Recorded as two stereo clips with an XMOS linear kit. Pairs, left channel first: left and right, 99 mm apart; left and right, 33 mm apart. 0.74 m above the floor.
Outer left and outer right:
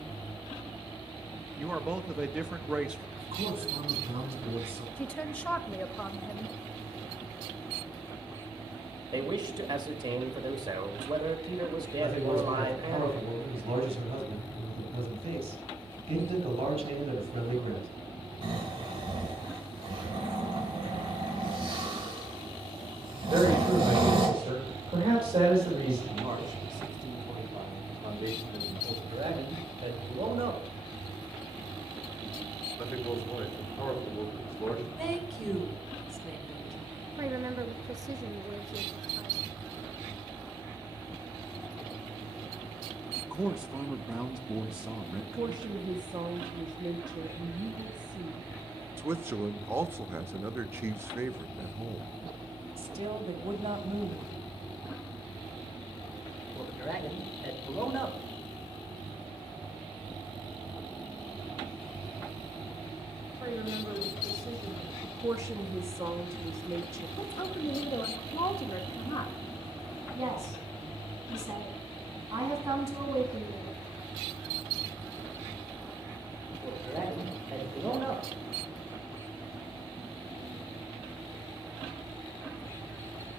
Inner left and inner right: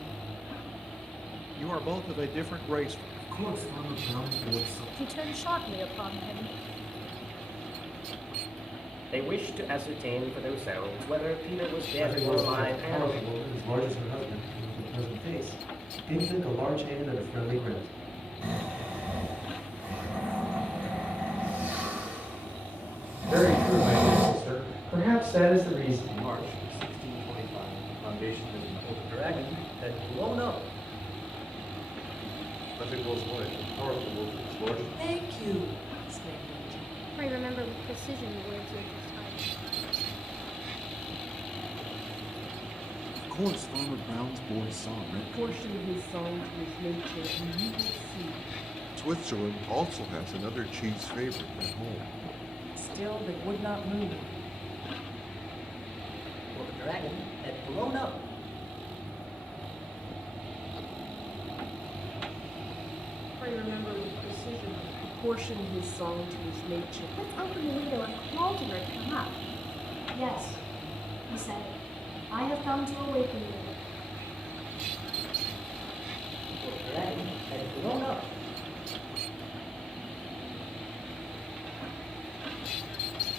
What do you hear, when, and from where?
1.6 s a man speaking: 10° right (ahead or behind), 0.6 m
3.2 s a man speaking: 70° right (ahead or behind), 3.5 m
5.0 s a woman speaking: 15° left (ahead or behind), 0.8 m
9.1 s a man speaking: 50° right (ahead or behind), 1.4 m
12.0 s a man speaking: 70° right (ahead or behind), 4 m
18.4 s snoring: 50° right (ahead or behind), 4.5 m
23.3 s a man speaking: 55° right (ahead or behind), 4 m
26.1 s a man speaking: 45° right (ahead or behind), 3.5 m
28.8 s a man speaking: 65° right (ahead or behind), 2.5 m
32.8 s a man speaking: 25° left (ahead or behind), 2.5 m
35.0 s a woman speaking: centre (ahead or behind), 2.5 m
37.2 s a woman speaking: 35° right (ahead or behind), 0.6 m
43.1 s a man speaking: 5° right (ahead or behind), 0.5 m
45.2 s a woman speaking: 45° right (ahead or behind), 0.7 m
49.0 s a man speaking: 20° right (ahead or behind), 0.6 m
52.8 s a woman speaking: 70° right (ahead or behind), 1.2 m
56.5 s a man speaking: centre (ahead or behind), 3 m
63.4 s a woman speaking: 35° right (ahead or behind), 2.5 m
65.0 s a woman speaking: 30° right (ahead or behind), 1.2 m
67.2 s a woman speaking: 65° left (ahead or behind), 1.4 m
70.1 s a woman speaking: 30° right (ahead or behind), 5.5 m
76.6 s a man speaking: 15° right (ahead or behind), 2.5 m